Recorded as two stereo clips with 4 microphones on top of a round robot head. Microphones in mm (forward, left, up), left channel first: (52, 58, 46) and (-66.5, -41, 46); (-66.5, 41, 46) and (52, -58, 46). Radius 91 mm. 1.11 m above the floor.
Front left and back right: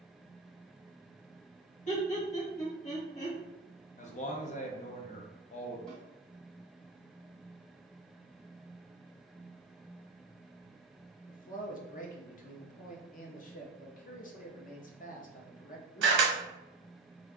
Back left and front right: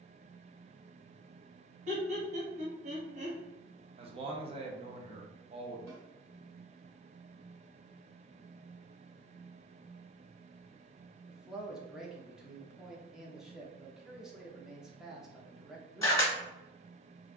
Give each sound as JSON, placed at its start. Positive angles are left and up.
{"t": 1.9, "sound": "laughter", "azimuth_deg": 0, "distance_m": 1.3}
{"t": 4.0, "sound": "a man speaking", "azimuth_deg": 5, "distance_m": 0.7}
{"t": 5.9, "sound": "a snare drum", "azimuth_deg": -45, "distance_m": 1.3}
{"t": 11.3, "sound": "a man speaking", "azimuth_deg": 45, "distance_m": 0.8}
{"t": 16.0, "sound": "a camera shutter", "azimuth_deg": -150, "distance_m": 0.9}